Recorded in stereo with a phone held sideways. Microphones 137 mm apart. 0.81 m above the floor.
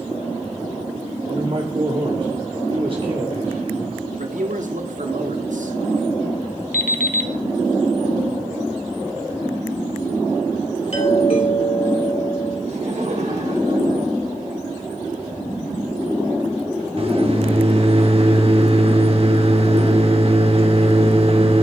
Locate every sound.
1.3 s a man speaking: 45° right (ahead or behind), 2 m
4.2 s a man speaking: 70° right (ahead or behind), 1.6 m
6.7 s an alarm clock: 80° left, 1.5 m
10.9 s a doorbell: 50° left (ahead or behind), 3 m
12.7 s laughter: 55° right (ahead or behind), 3 m
17.0 s a microwave: 45° right (ahead or behind), 1.4 m